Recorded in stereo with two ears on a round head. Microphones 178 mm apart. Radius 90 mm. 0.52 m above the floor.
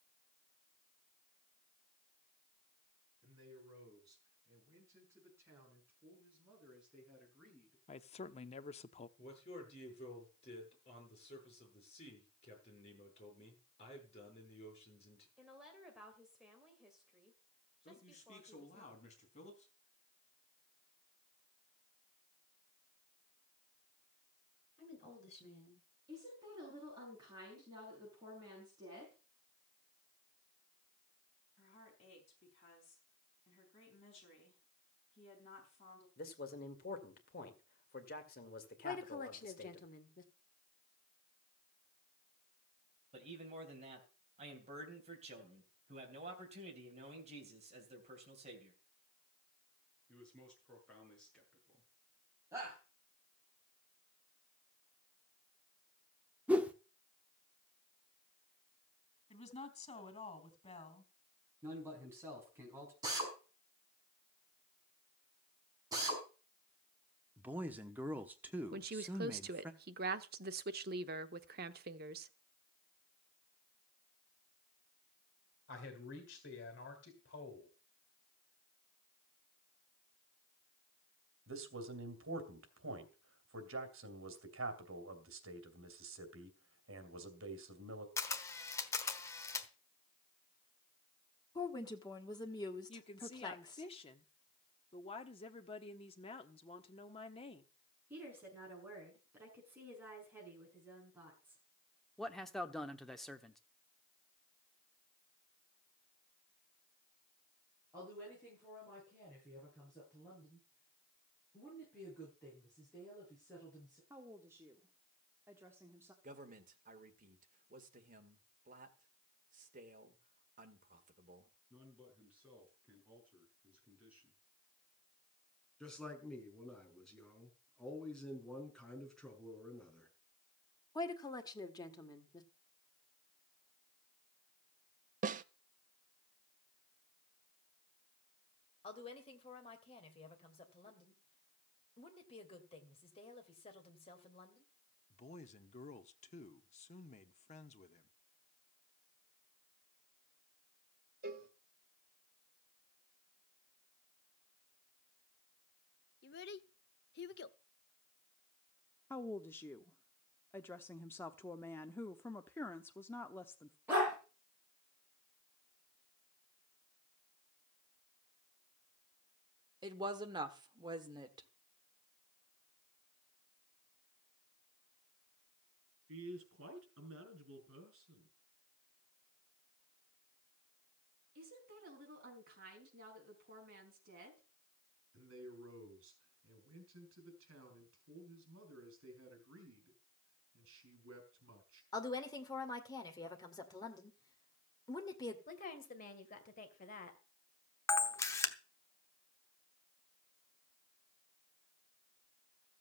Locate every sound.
3.2 s a man speaking: 25° right (ahead or behind), 5.5 m; by 7.8 s centre (ahead or behind), 6 m
7.9 s a man speaking: 30° left (ahead or behind), 0.7 m
9.2 s a man speaking: 30° left (ahead or behind), 7 m
15.4 s a woman speaking: 5° right (ahead or behind), 2.5 m
17.9 s a man speaking: 35° left (ahead or behind), 3.5 m
24.8 s a woman speaking: 35° left (ahead or behind), 6.5 m
26.1 s a woman speaking: 20° right (ahead or behind), 6.5 m
31.6 s a woman speaking: 35° left (ahead or behind), 5 m
36.2 s a man speaking: 45° left (ahead or behind), 2.5 m
38.8 s a woman speaking: 40° left (ahead or behind), 1.6 m
43.1 s a man speaking: 35° right (ahead or behind), 3 m
50.1 s a man speaking: 5° left (ahead or behind), 8 m
52.5 s a shout: 15° right (ahead or behind), 3.5 m
56.5 s a whoosh: 5° right (ahead or behind), 1.0 m
59.3 s a woman speaking: 30° left (ahead or behind), 2.5 m
61.6 s a man speaking: 15° right (ahead or behind), 4.5 m
63.0 s a drill: 20° right (ahead or behind), 5.5 m
67.4 s a man speaking: 10° right (ahead or behind), 1.0 m
68.7 s a woman speaking: 50° right (ahead or behind), 1.0 m
75.7 s a man speaking: 55° left (ahead or behind), 3 m
81.5 s a man speaking: 70° right (ahead or behind), 2.5 m
88.2 s a camera shutter: 15° left (ahead or behind), 1.1 m
91.5 s a woman speaking: 20° left (ahead or behind), 1.3 m
92.9 s a woman speaking: 30° left (ahead or behind), 1.1 m
98.1 s a woman speaking: 10° right (ahead or behind), 6.5 m
102.2 s a man speaking: centre (ahead or behind), 1.0 m
107.9 s a woman speaking: 5° left (ahead or behind), 9 m
114.1 s a woman speaking: 15° right (ahead or behind), 1.5 m
116.2 s a man speaking: 40° right (ahead or behind), 2 m
121.7 s a man speaking: 5° right (ahead or behind), 6.5 m
125.8 s a man speaking: 5° left (ahead or behind), 5 m
130.9 s a woman speaking: 20° left (ahead or behind), 1.4 m
135.2 s a snare drum: 40° right (ahead or behind), 0.5 m
138.8 s a woman speaking: 30° left (ahead or behind), 2 m
145.1 s a man speaking: 35° left (ahead or behind), 1.0 m
151.2 s a cowbell: 50° right (ahead or behind), 1.7 m
156.2 s a child speaking: 55° left (ahead or behind), 0.7 m
159.1 s a woman speaking: 10° left (ahead or behind), 0.7 m
163.9 s a dog barking: 10° right (ahead or behind), 7.5 m
169.8 s a woman speaking: 20° right (ahead or behind), 1.3 m
176.1 s a man speaking: 70° right (ahead or behind), 4.5 m
181.3 s a woman speaking: 45° right (ahead or behind), 4.5 m
185.1 s a man speaking: 70° right (ahead or behind), 3.5 m
191.9 s a woman speaking: 20° left (ahead or behind), 1.9 m
195.5 s a woman speaking: 40° left (ahead or behind), 2 m
197.9 s a camera shutter: 15° left (ahead or behind), 0.9 m